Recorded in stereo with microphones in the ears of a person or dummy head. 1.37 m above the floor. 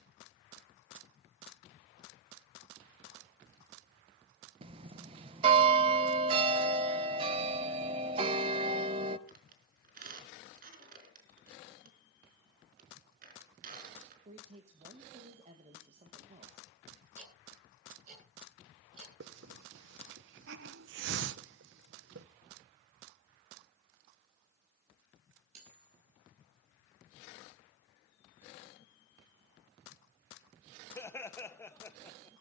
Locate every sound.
4.6 s a bell: 25° right (ahead or behind), 1.0 m
9.3 s a squeak: 50° right (ahead or behind), 4 m
14.2 s a man speaking: 35° right (ahead or behind), 1.8 m
17.2 s ticking: 40° right (ahead or behind), 10 m
19.2 s a hiss: 65° right (ahead or behind), 0.9 m
25.5 s cutlery clinking: 40° right (ahead or behind), 10 m
30.9 s laughter: 10° left (ahead or behind), 0.9 m